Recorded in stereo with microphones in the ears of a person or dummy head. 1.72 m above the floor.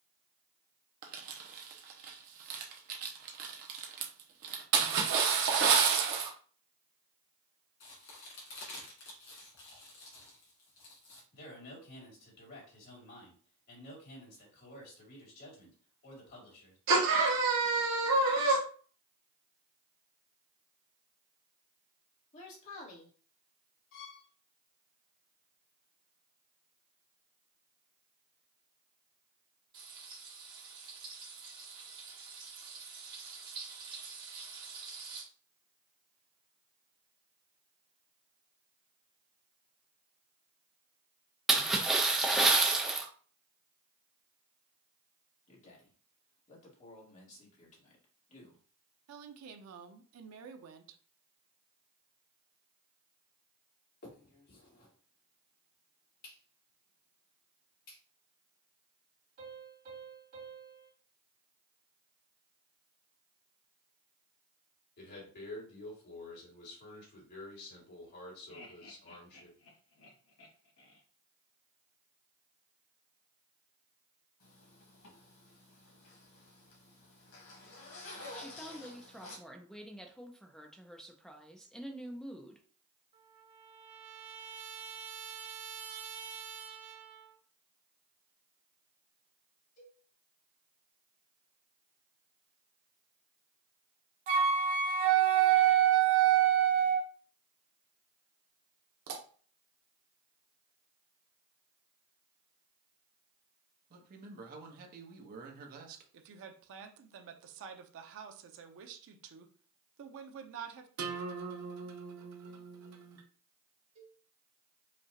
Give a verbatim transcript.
There are no canons to direct his own mind, and no canons that coerce the reader's judgment or the publisher's. Where's Polly? Let the poor old man sleep here tonight. Do. Helen came home, and Mary went. It had bare deal floors and was furnished with very simple hard sofas, armchairs. She found Lady Throckmorton waiting at home for her, to her surprise, in a new mood. But remember how unhappy we were in her glass. If you had planted them at the side of the house as I wished you to, the wind would not have...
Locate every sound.
1.0 s crumpling: 45° right (ahead or behind), 0.8 m
4.7 s a splash: 60° right (ahead or behind), 1.0 m
7.8 s a crack: 50° left (ahead or behind), 1.6 m
11.3 s a man speaking: 55° left (ahead or behind), 2.5 m
16.9 s a scream: 65° right (ahead or behind), 1.8 m
22.3 s a woman speaking: 40° left (ahead or behind), 1.6 m
23.9 s a violin: 70° left (ahead or behind), 0.9 m
29.7 s frying: 25° right (ahead or behind), 1.6 m
41.5 s a splash: 5° right (ahead or behind), 0.8 m
45.5 s a man speaking: 40° left (ahead or behind), 1.7 m
49.1 s a woman speaking: 85° right, 0.7 m
54.0 s a finger snap: 55° left (ahead or behind), 2 m
59.4 s a piano: 50° right (ahead or behind), 2.5 m
65.0 s a man speaking: 55° left (ahead or behind), 2.5 m
68.5 s laughter: 80° left, 2.0 m
74.4 s a zipper: 65° left (ahead or behind), 1.4 m
78.4 s a woman speaking: centre (ahead or behind), 0.6 m
83.1 s a trumpet: 35° right (ahead or behind), 0.6 m
89.8 s a cowbell: 50° left (ahead or behind), 3 m
94.3 s a flute: 45° right (ahead or behind), 0.6 m
99.1 s a pop: 75° right (ahead or behind), 1.0 m
103.9 s a man speaking: 55° right (ahead or behind), 1.1 m
106.1 s a woman speaking: 65° right (ahead or behind), 0.7 m
111.0 s a guitar: 80° right, 0.8 m
114.0 s a cowbell: 50° right (ahead or behind), 2.5 m